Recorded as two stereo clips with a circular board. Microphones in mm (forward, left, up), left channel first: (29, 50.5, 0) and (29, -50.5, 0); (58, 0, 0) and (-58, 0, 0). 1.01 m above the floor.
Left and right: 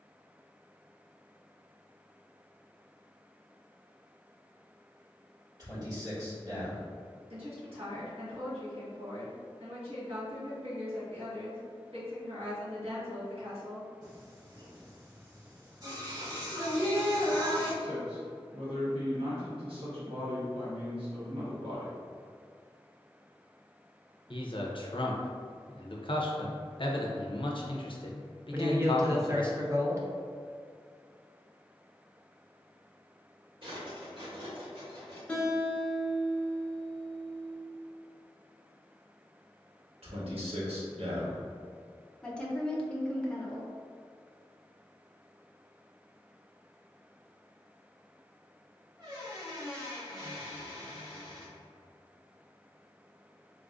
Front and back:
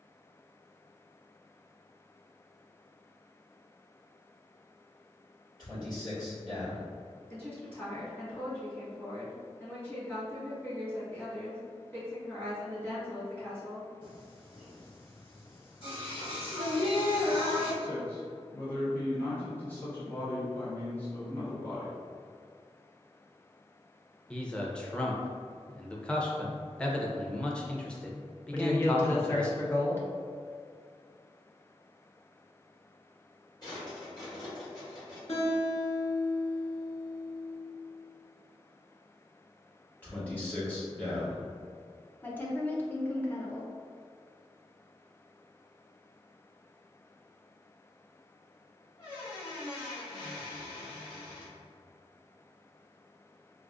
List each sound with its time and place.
5.6 s a man speaking: 45° right, 2.0 m
7.3 s a woman speaking: 70° right, 1.9 m
14.0 s singing: 40° right, 1.4 m
17.8 s a man speaking: 70° right, 0.9 m
24.3 s a man speaking: 80° left, 0.6 m
28.5 s a man speaking: 55° right, 0.5 m
33.6 s a drawer: 50° right, 1.9 m
35.3 s a guitar: 15° left, 1.1 m
40.0 s a man speaking: 75° right, 1.3 m
42.2 s a woman speaking: 25° left, 0.6 m
49.0 s a squeak: 40° right, 1.9 m